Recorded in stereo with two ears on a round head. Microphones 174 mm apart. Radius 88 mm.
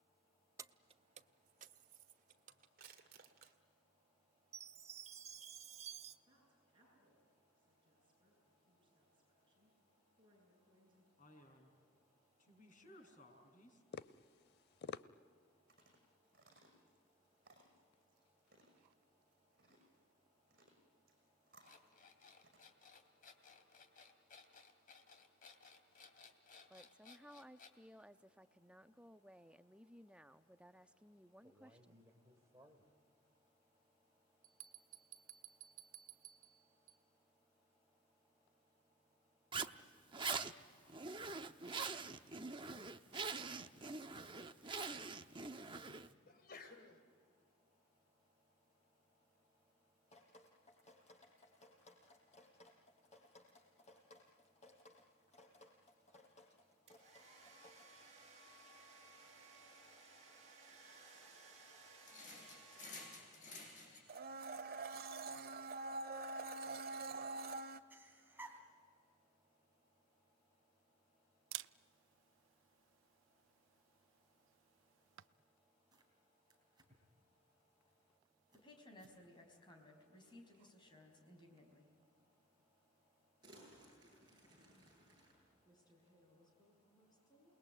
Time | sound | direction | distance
0.6 | keys jangling | 15° right (ahead or behind) | 0.5 m
2.8 | crushing | 50° right (ahead or behind) | 2 m
4.5 | a chime | 35° right (ahead or behind) | 0.8 m
6.3 | a woman speaking | 25° right (ahead or behind) | 8.5 m
11.2 | a man speaking | 45° left (ahead or behind) | 5.5 m
13.9 | tapping | 55° left (ahead or behind) | 0.6 m
15.7 | chewing | 45° right (ahead or behind) | 6 m
21.6 | an alarm clock | 45° left (ahead or behind) | 2.5 m
26.7 | a woman speaking | 5° right (ahead or behind) | 0.5 m
31.4 | a man speaking | 15° right (ahead or behind) | 2.5 m
34.4 | a bell | 75° right (ahead or behind) | 1.3 m
39.5 | a zipper | 25° right (ahead or behind) | 0.7 m
46.3 | a sneeze | 50° left (ahead or behind) | 3 m
50.1 | dripping | 35° left (ahead or behind) | 4.5 m
56.9 | a hair dryer | 35° right (ahead or behind) | 5.5 m
62.1 | a rattle | 40° left (ahead or behind) | 5 m
64.1 | a blender | 55° right (ahead or behind) | 1.0 m
67.9 | breathing | 10° right (ahead or behind) | 3 m
71.5 | a camera shutter | 75° right (ahead or behind) | 0.5 m
75.9 | tearing paper | 20° right (ahead or behind) | 3.5 m
78.5 | a woman speaking | 25° left (ahead or behind) | 4.5 m
83.4 | crumpling | 20° right (ahead or behind) | 9.5 m
85.7 | a woman speaking | 20° left (ahead or behind) | 7.5 m